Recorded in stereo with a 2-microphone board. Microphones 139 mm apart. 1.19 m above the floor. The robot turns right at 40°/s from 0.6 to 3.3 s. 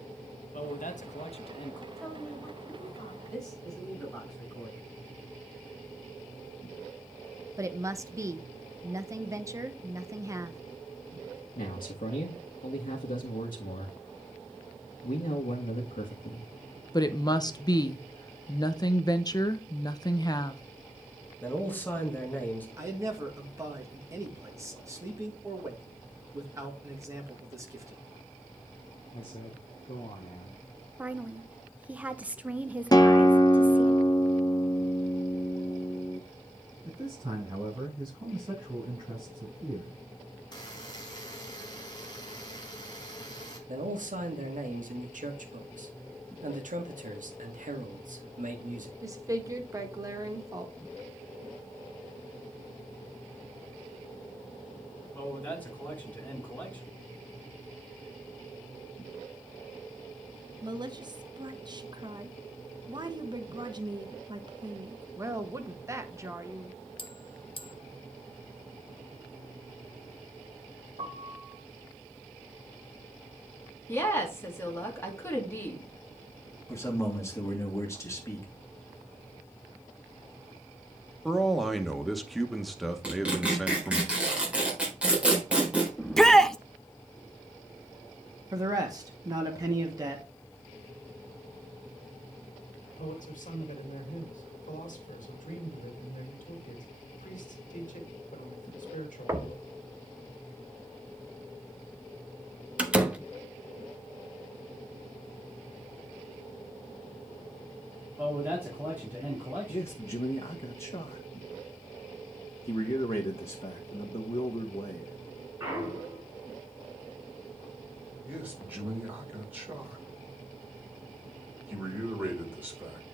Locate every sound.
0.5 s a man speaking: 100° left, 1.1 m; by 1.9 s 150° left, 1.1 m
2.0 s a woman speaking: 5° right, 2.5 m; by 3.2 s 45° left, 2.5 m
3.3 s a man speaking: 5° left (ahead or behind), 5.5 m
7.6 s a woman speaking: 25° right (ahead or behind), 0.7 m
11.6 s a man speaking: 80° left, 1.6 m
16.9 s a woman speaking: 30° left (ahead or behind), 0.6 m
21.4 s a man speaking: 15° left (ahead or behind), 1.9 m
22.8 s a man speaking: 20° right (ahead or behind), 2.0 m
29.1 s a man speaking: 45° left (ahead or behind), 1.2 m
31.0 s a woman speaking: 10° right (ahead or behind), 0.8 m
32.9 s a guitar: 30° left (ahead or behind), 0.6 m
36.8 s a man speaking: 25° right (ahead or behind), 6 m
40.5 s a buzzer: 30° left (ahead or behind), 2.5 m
43.7 s a man speaking: 70° right (ahead or behind), 1.8 m
49.0 s a woman speaking: 25° right (ahead or behind), 1.4 m
55.1 s a man speaking: 10° left (ahead or behind), 4 m
60.6 s a woman speaking: 30° right (ahead or behind), 1.0 m
65.2 s a woman speaking: 20° right (ahead or behind), 1.0 m
67.0 s a bell: 40° left (ahead or behind), 0.8 m
71.0 s a piano: 70° right (ahead or behind), 2.5 m
73.9 s a woman speaking: 15° left (ahead or behind), 2.5 m
76.7 s a man speaking: 20° left (ahead or behind), 2.5 m
81.2 s a man speaking: centre (ahead or behind), 1.1 m
83.0 s tearing paper: 10° right (ahead or behind), 4 m
86.0 s a shout: 5° left (ahead or behind), 0.7 m
88.5 s a man speaking: 25° right (ahead or behind), 1.2 m
93.0 s a man speaking: 65° left (ahead or behind), 2 m
99.3 s knocking: 20° right (ahead or behind), 1.0 m
102.8 s a door slam: 10° right (ahead or behind), 1.0 m
108.2 s a man speaking: 15° right (ahead or behind), 2.5 m
109.7 s a man speaking: 45° left (ahead or behind), 1.0 m
115.6 s a clunk: 20° right (ahead or behind), 6 m
118.2 s a man speaking: 15° right (ahead or behind), 4.5 m